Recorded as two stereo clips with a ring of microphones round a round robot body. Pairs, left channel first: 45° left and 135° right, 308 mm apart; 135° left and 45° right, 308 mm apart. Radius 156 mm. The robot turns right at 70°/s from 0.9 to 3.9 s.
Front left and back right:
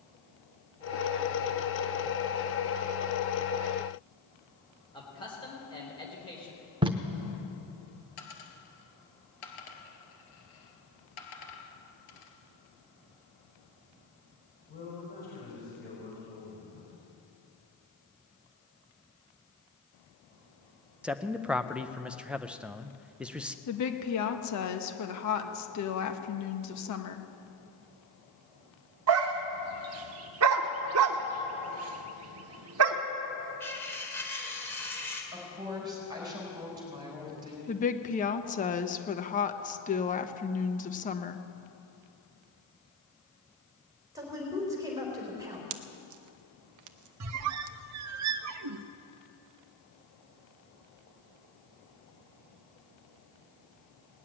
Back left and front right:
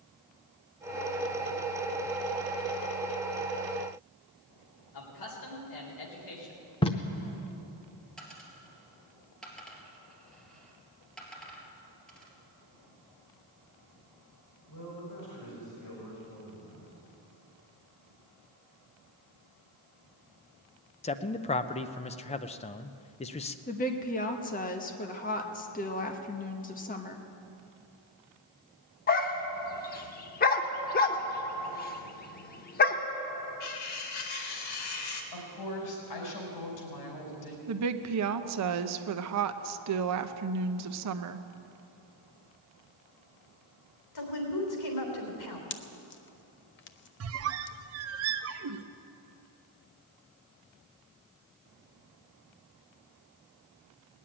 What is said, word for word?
of custom and education. Will the first students feel virtual? Accepting the property from Mister Heatherstone is received. The big piazza is for the hot, still afternoons of summer. Of course, I shall go to my old day. The big piazza is for the hot, still afternoons of summer. So when Boots came up to the palace,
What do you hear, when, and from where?
4.9 s a man speaking: 120° left, 4 m
6.8 s tape being pulled: straight behind, 0.6 m
8.2 s a dropped coin: 45° left, 2.5 m
14.7 s a man speaking: 105° left, 6.5 m
21.0 s a man speaking: 145° left, 0.5 m
23.7 s a woman speaking: 75° left, 1.3 m
29.1 s a dog barking: 170° right, 0.8 m
33.6 s cutlery clinking: 130° left, 2 m
35.3 s a woman speaking: 145° left, 5 m
37.7 s a woman speaking: 20° right, 0.9 m
44.1 s a woman speaking: 145° left, 4 m
45.7 s a pop: 170° right, 0.7 m
47.2 s a squeak: 95° right, 0.6 m